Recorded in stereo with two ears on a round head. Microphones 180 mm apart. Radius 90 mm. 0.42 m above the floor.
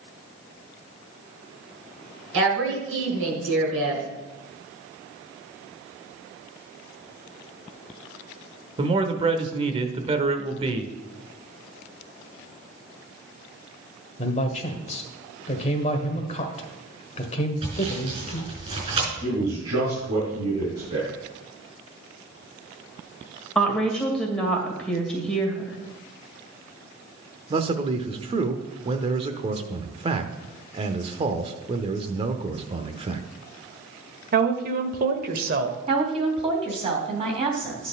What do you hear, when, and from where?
2.3 s a woman speaking: 75° right (ahead or behind), 4 m
8.8 s a man speaking: 30° right (ahead or behind), 1.0 m
14.2 s a man speaking: 35° left (ahead or behind), 1.4 m
17.6 s sawing: 30° right (ahead or behind), 4.5 m
19.2 s a man speaking: 30° right (ahead or behind), 4 m
23.6 s a woman speaking: 5° left (ahead or behind), 2 m
27.5 s a man speaking: 25° right (ahead or behind), 0.9 m
34.3 s a woman speaking: 50° right (ahead or behind), 1.2 m
35.9 s a woman speaking: 30° right (ahead or behind), 2.5 m